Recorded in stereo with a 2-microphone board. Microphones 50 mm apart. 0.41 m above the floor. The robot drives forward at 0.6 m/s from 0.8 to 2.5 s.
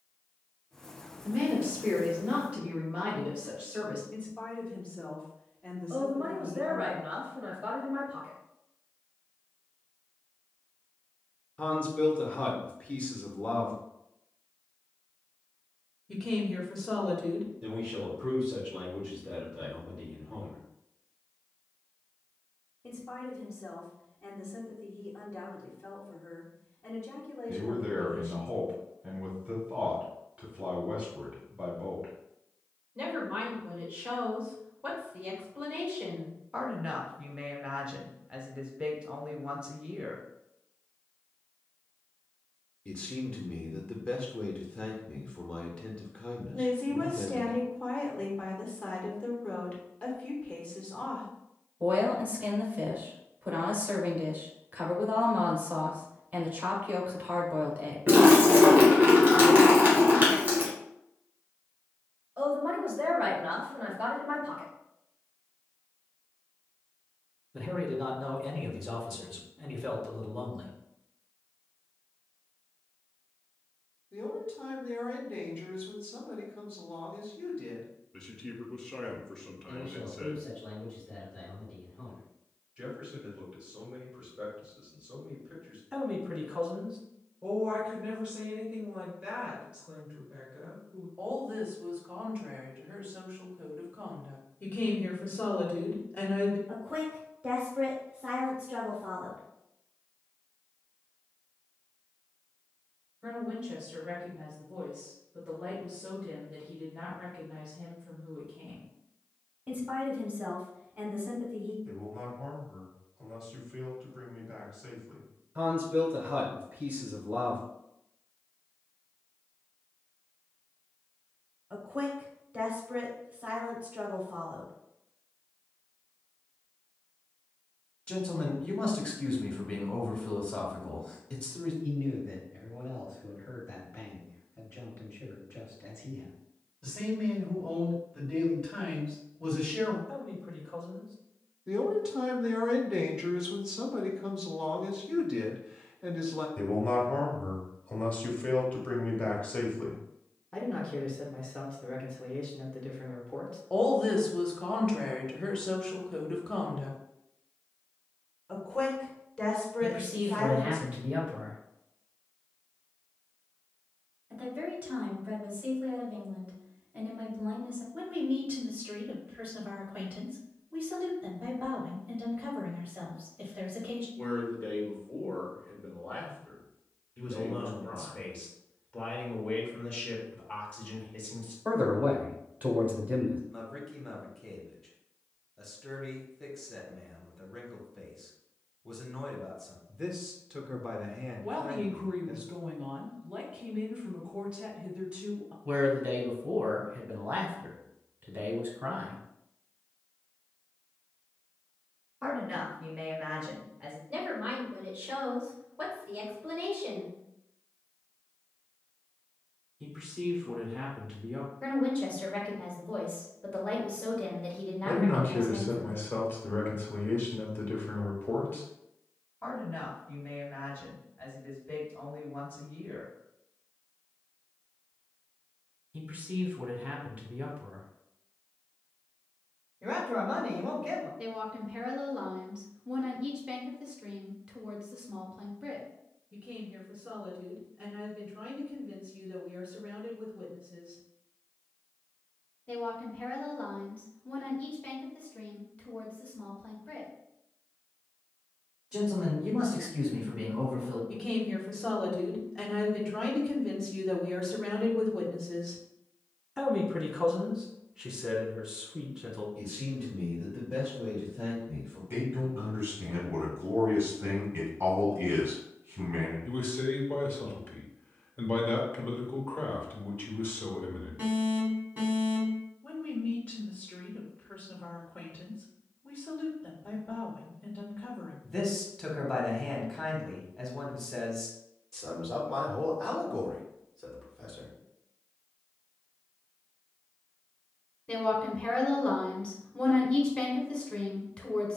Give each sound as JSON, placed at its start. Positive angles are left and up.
{"t": 1.2, "sound": "a woman speaking", "side_deg": -30, "distance_m": 1.5}
{"t": 4.1, "sound": "a woman speaking", "side_deg": 25, "distance_m": 1.2}
{"t": 5.9, "sound": "a woman speaking", "side_deg": -25, "distance_m": 0.8}
{"t": 11.6, "sound": "a man speaking", "side_deg": 25, "distance_m": 0.8}
{"t": 16.1, "sound": "a woman speaking", "side_deg": 5, "distance_m": 1.1}
{"t": 17.6, "sound": "a man speaking", "side_deg": -25, "distance_m": 1.7}
{"t": 22.8, "sound": "a woman speaking", "side_deg": 55, "distance_m": 1.2}
{"t": 27.5, "sound": "a man speaking", "side_deg": -25, "distance_m": 1.2}
{"t": 33.0, "sound": "a woman speaking", "side_deg": -30, "distance_m": 1.4}
{"t": 36.5, "sound": "a woman speaking", "side_deg": -20, "distance_m": 0.8}
{"t": 42.9, "sound": "a man speaking", "side_deg": 20, "distance_m": 0.8}
{"t": 46.5, "sound": "a woman speaking", "side_deg": 25, "distance_m": 1.0}
{"t": 51.8, "sound": "a woman speaking", "side_deg": -35, "distance_m": 1.0}
{"t": 58.1, "sound": "a splash", "side_deg": -40, "distance_m": 1.6}
{"t": 62.4, "sound": "a woman speaking", "side_deg": -30, "distance_m": 1.6}
{"t": 67.5, "sound": "a man speaking", "side_deg": -5, "distance_m": 1.3}
{"t": 74.1, "sound": "a man speaking", "side_deg": 40, "distance_m": 1.1}
{"t": 78.1, "sound": "a man speaking", "side_deg": 15, "distance_m": 0.8}
{"t": 79.7, "sound": "a man speaking", "side_deg": 15, "distance_m": 1.6}
{"t": 82.8, "sound": "a man speaking", "side_deg": -20, "distance_m": 1.8}
{"t": 85.9, "sound": "a man speaking", "side_deg": -20, "distance_m": 0.8}
{"t": 87.4, "sound": "a woman speaking", "side_deg": -25, "distance_m": 1.2}
{"t": 91.2, "sound": "a woman speaking", "side_deg": -30, "distance_m": 1.6}
{"t": 94.6, "sound": "a woman speaking", "side_deg": 40, "distance_m": 1.3}
{"t": 96.7, "sound": "a woman speaking", "side_deg": -20, "distance_m": 0.9}
{"t": 103.2, "sound": "a woman speaking", "side_deg": -20, "distance_m": 1.5}
{"t": 109.7, "sound": "a woman speaking", "side_deg": -30, "distance_m": 1.1}
{"t": 111.8, "sound": "a man speaking", "side_deg": -10, "distance_m": 2.0}
{"t": 115.5, "sound": "a man speaking", "side_deg": -35, "distance_m": 1.2}
{"t": 121.7, "sound": "a woman speaking", "side_deg": -25, "distance_m": 1.0}
{"t": 128.1, "sound": "a man speaking", "side_deg": 25, "distance_m": 1.0}
{"t": 131.8, "sound": "a man speaking", "side_deg": 60, "distance_m": 1.9}
{"t": 136.8, "sound": "a man speaking", "side_deg": 10, "distance_m": 1.9}
{"t": 140.1, "sound": "a man speaking", "side_deg": -5, "distance_m": 1.9}
{"t": 141.7, "sound": "a man speaking", "side_deg": -10, "distance_m": 0.9}
{"t": 146.6, "sound": "a man speaking", "side_deg": 30, "distance_m": 1.0}
{"t": 150.5, "sound": "a man speaking", "side_deg": 20, "distance_m": 1.0}
{"t": 153.7, "sound": "a woman speaking", "side_deg": 15, "distance_m": 0.8}
{"t": 158.5, "sound": "a woman speaking", "side_deg": 20, "distance_m": 1.2}
{"t": 159.8, "sound": "a man speaking", "side_deg": -35, "distance_m": 1.4}
{"t": 164.3, "sound": "a woman speaking", "side_deg": -30, "distance_m": 1.7}
{"t": 167.9, "sound": "a woman speaking", "side_deg": -35, "distance_m": 1.8}
{"t": 174.2, "sound": "a man speaking", "side_deg": 35, "distance_m": 1.5}
{"t": 177.2, "sound": "a man speaking", "side_deg": 35, "distance_m": 1.3}
{"t": 181.7, "sound": "a man speaking", "side_deg": -30, "distance_m": 1.1}
{"t": 183.5, "sound": "a man speaking", "side_deg": 5, "distance_m": 0.9}
{"t": 189.9, "sound": "a man speaking", "side_deg": -10, "distance_m": 0.7}
{"t": 191.4, "sound": "a woman speaking", "side_deg": -20, "distance_m": 0.9}
{"t": 195.7, "sound": "a man speaking", "side_deg": -40, "distance_m": 1.0}
{"t": 202.2, "sound": "a woman speaking", "side_deg": -15, "distance_m": 1.0}
{"t": 204.1, "sound": "a woman speaking", "side_deg": -30, "distance_m": 1.6}
{"t": 209.8, "sound": "a man speaking", "side_deg": -10, "distance_m": 0.8}
{"t": 211.6, "sound": "a woman speaking", "side_deg": 25, "distance_m": 1.1}
{"t": 214.8, "sound": "a man speaking", "side_deg": 45, "distance_m": 1.1}
{"t": 219.4, "sound": "a woman speaking", "side_deg": 35, "distance_m": 2.0}
{"t": 225.9, "sound": "a man speaking", "side_deg": -30, "distance_m": 0.8}
{"t": 229.8, "sound": "a man speaking", "side_deg": -10, "distance_m": 1.8}
{"t": 231.2, "sound": "a woman speaking", "side_deg": -15, "distance_m": 1.0}
{"t": 236.3, "sound": "a woman speaking", "side_deg": -25, "distance_m": 1.5}
{"t": 242.7, "sound": "a woman speaking", "side_deg": 30, "distance_m": 1.3}
{"t": 248.9, "sound": "a man speaking", "side_deg": -15, "distance_m": 1.7}
{"t": 251.1, "sound": "a woman speaking", "side_deg": 5, "distance_m": 1.3}
{"t": 256.6, "sound": "a man speaking", "side_deg": -15, "distance_m": 0.8}
{"t": 259.6, "sound": "a man speaking", "side_deg": -15, "distance_m": 1.9}
{"t": 262.1, "sound": "a man speaking", "side_deg": -50, "distance_m": 2.0}
{"t": 266.4, "sound": "a man speaking", "side_deg": 45, "distance_m": 1.0}
{"t": 271.2, "sound": "an alarm", "side_deg": -35, "distance_m": 2.0}
{"t": 272.8, "sound": "a woman speaking", "side_deg": 35, "distance_m": 1.0}
{"t": 278.4, "sound": "a man speaking", "side_deg": 10, "distance_m": 1.0}
{"t": 281.9, "sound": "a man speaking", "side_deg": 5, "distance_m": 1.4}
{"t": 288.1, "sound": "a woman speaking", "side_deg": 30, "distance_m": 1.3}